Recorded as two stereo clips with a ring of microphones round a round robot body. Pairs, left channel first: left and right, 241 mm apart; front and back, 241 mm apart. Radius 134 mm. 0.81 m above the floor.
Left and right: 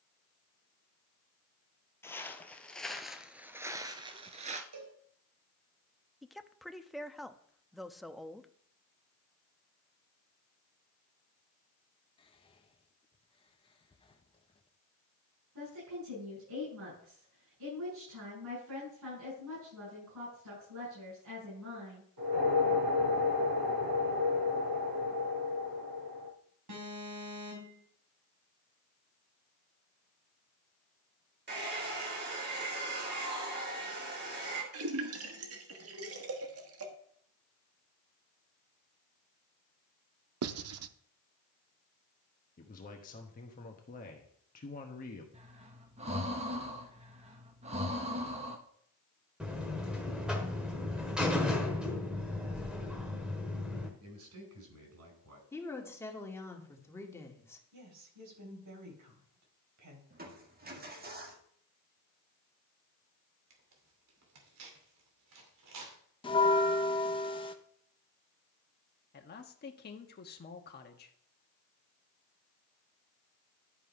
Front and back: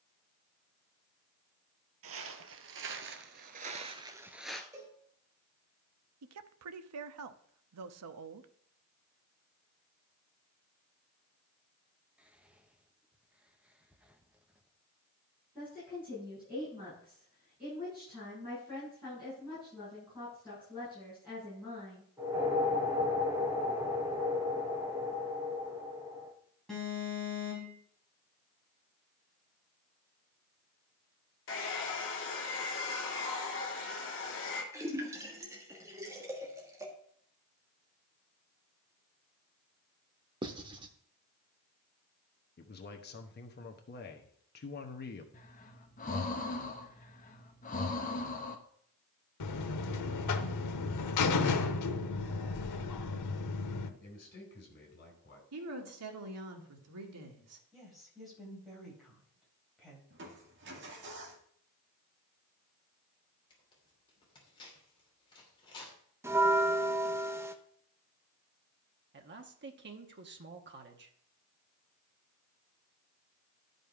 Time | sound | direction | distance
2.0 | footsteps | 170° left | 1.3 m
4.7 | a cowbell | 100° right | 3 m
6.2 | a woman speaking | straight behind | 0.8 m
12.2 | whispering | 105° left | 0.9 m
15.6 | a woman speaking | 95° right | 6.5 m
22.2 | a whoosh | 100° right | 4 m
26.7 | an alarm | 90° right | 4 m
31.5 | a hair dryer | 40° right | 2 m
34.7 | a splash | 100° right | 1.4 m
40.4 | writing | 105° right | 0.6 m
42.6 | a man speaking | 40° left | 1.0 m
45.3 | breathing | 40° right | 1.1 m
49.4 | a buzzer | 5° right | 1.0 m
54.0 | a man speaking | 55° right | 4 m
55.5 | a woman speaking | 170° left | 2 m
57.7 | a woman speaking | 90° right | 4 m
60.1 | crushing | 140° right | 1.8 m
63.5 | tearing paper | 70° right | 2.5 m
66.2 | a bell | 120° left | 1.0 m
69.1 | a man speaking | 140° left | 1.1 m